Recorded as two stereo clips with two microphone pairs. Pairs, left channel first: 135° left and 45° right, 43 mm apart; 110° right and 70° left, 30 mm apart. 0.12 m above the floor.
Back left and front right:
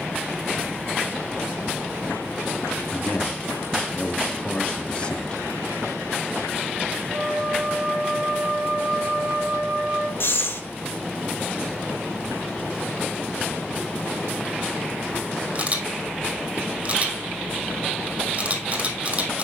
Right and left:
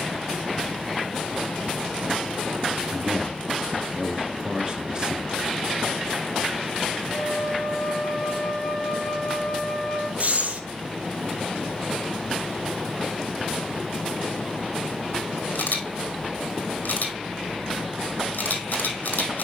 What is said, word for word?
Again, no chorus of the same.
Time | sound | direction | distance
2.9 | a man speaking | 105° left | 1.3 m
7.1 | a flute | 55° right | 5 m
10.2 | breathing | 115° left | 1.5 m
15.6 | a camera shutter | 100° right | 2 m